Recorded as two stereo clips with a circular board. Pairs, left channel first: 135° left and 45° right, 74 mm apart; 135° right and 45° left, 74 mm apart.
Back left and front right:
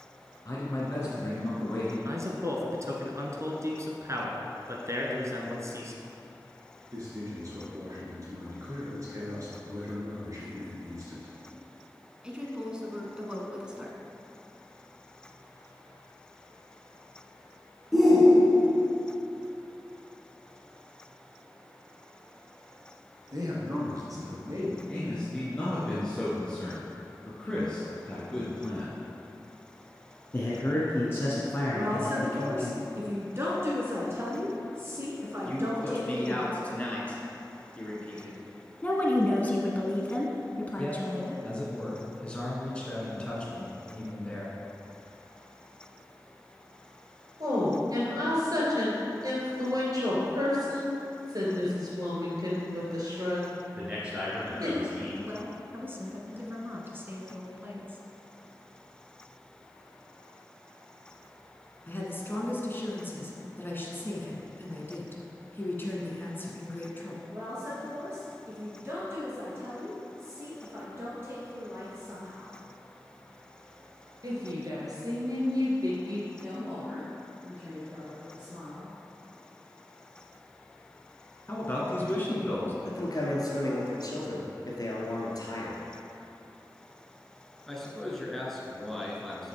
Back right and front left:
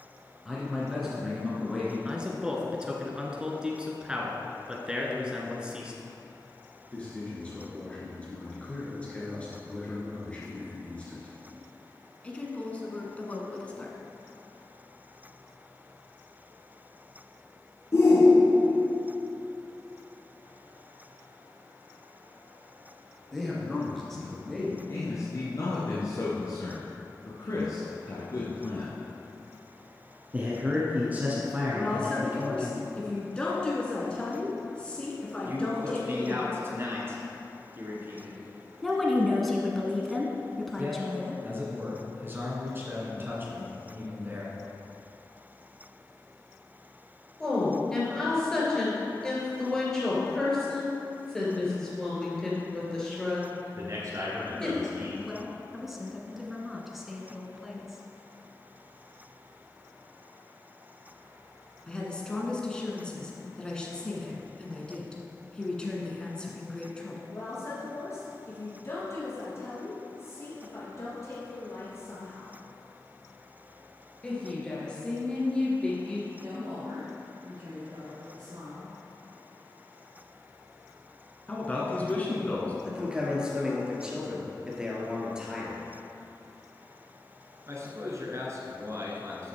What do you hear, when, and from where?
0.5 s a man speaking: 140° left, 1.4 m
2.0 s a man speaking: 30° right, 1.5 m
6.9 s a man speaking: 65° right, 2.5 m
12.2 s a woman speaking: 100° right, 1.2 m
17.9 s a shout: 135° right, 1.3 m
23.3 s a man speaking: 50° right, 2.5 m
24.9 s a man speaking: 150° right, 1.6 m
30.3 s a man speaking: 100° left, 1.4 m
31.7 s a woman speaking: 65° right, 1.4 m
35.5 s a man speaking: 75° left, 2 m
38.8 s a woman speaking: 140° left, 1.1 m
40.8 s a man speaking: 70° left, 1.9 m
47.4 s a woman speaking: 55° right, 3 m
53.8 s a man speaking: 25° left, 2.5 m
55.2 s a woman speaking: 40° right, 1.3 m
61.9 s a woman speaking: 160° left, 1.5 m
67.3 s a woman speaking: 100° right, 3 m
74.2 s a woman speaking: 60° right, 2 m
76.4 s a woman speaking: 30° left, 3 m
81.5 s a man speaking: 170° left, 1.9 m
82.8 s a man speaking: 125° left, 2 m
87.7 s a man speaking: 50° left, 1.8 m